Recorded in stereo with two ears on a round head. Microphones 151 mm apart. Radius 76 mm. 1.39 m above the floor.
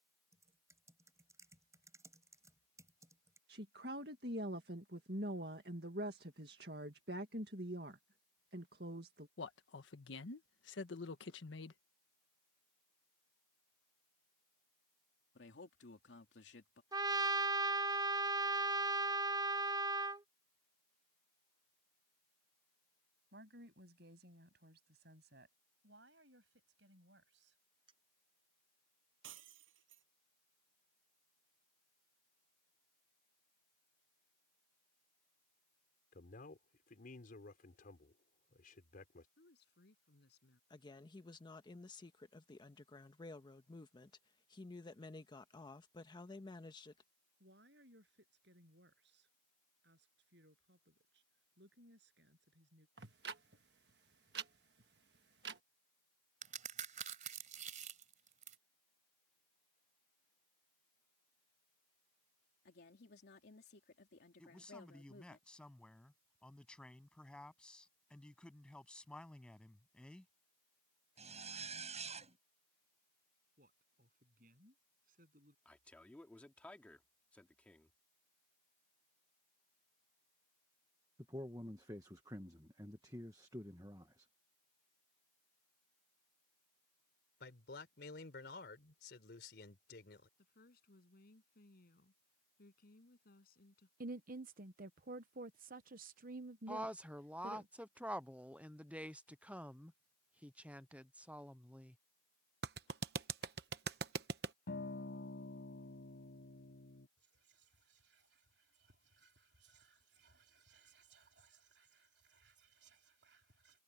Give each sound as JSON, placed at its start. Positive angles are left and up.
{"t": 0.3, "sound": "typing on a keyboard", "side_deg": -20}
{"t": 3.5, "sound": "a woman speaking", "side_deg": -60}
{"t": 9.4, "sound": "a man speaking", "side_deg": 80}
{"t": 15.3, "sound": "a man speaking", "side_deg": 70}
{"t": 16.9, "sound": "a trumpet", "side_deg": -25}
{"t": 23.3, "sound": "a woman speaking", "side_deg": -70}
{"t": 25.8, "sound": "a woman speaking", "side_deg": -85}
{"t": 27.9, "sound": "a clink", "side_deg": -30}
{"t": 29.2, "sound": "breaking glass", "side_deg": -80}
{"t": 36.1, "sound": "a man speaking", "side_deg": 55}
{"t": 39.4, "sound": "a woman speaking", "side_deg": 75}
{"t": 40.7, "sound": "a woman speaking", "side_deg": 25}
{"t": 47.4, "sound": "a woman speaking", "side_deg": -75}
{"t": 53.0, "sound": "ticking", "side_deg": -65}
{"t": 56.4, "sound": "a crack", "side_deg": -50}
{"t": 62.6, "sound": "a woman speaking", "side_deg": 70}
{"t": 64.4, "sound": "a man speaking", "side_deg": 5}
{"t": 71.2, "sound": "a zipper", "side_deg": -40}
{"t": 73.6, "sound": "a man speaking", "side_deg": -50}
{"t": 75.7, "sound": "a man speaking", "side_deg": 10}
{"t": 81.2, "sound": "a man speaking", "side_deg": -20}
{"t": 87.4, "sound": "a man speaking", "side_deg": 65}
{"t": 90.4, "sound": "a woman speaking", "side_deg": 60}
{"t": 94.0, "sound": "a woman speaking", "side_deg": -55}
{"t": 96.7, "sound": "a woman speaking", "side_deg": -10}
{"t": 102.6, "sound": "a clap", "side_deg": -60}
{"t": 104.7, "sound": "a guitar", "side_deg": 70}
{"t": 107.2, "sound": "whispering", "side_deg": -75}